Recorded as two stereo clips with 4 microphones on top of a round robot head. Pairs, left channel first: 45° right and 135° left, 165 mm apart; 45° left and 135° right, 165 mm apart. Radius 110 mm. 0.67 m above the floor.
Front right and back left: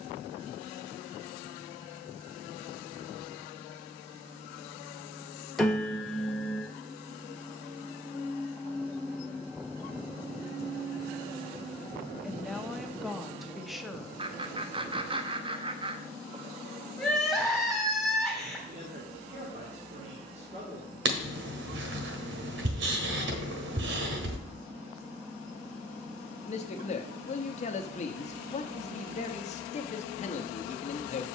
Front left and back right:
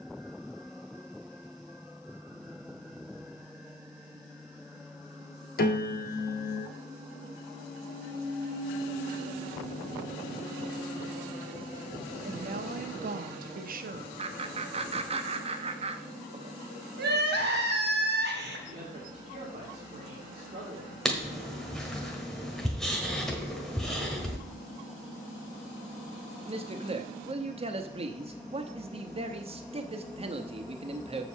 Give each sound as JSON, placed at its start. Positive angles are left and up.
{"t": 5.6, "sound": "a piano", "azimuth_deg": 45, "distance_m": 1.7}
{"t": 12.2, "sound": "a woman speaking", "azimuth_deg": -135, "distance_m": 0.9}
{"t": 14.2, "sound": "laughter", "azimuth_deg": -175, "distance_m": 0.7}
{"t": 17.0, "sound": "crying", "azimuth_deg": -135, "distance_m": 1.8}
{"t": 18.7, "sound": "a man speaking", "azimuth_deg": 180, "distance_m": 1.9}
{"t": 21.1, "sound": "writing", "azimuth_deg": 130, "distance_m": 1.4}
{"t": 26.4, "sound": "a man speaking", "azimuth_deg": -85, "distance_m": 0.8}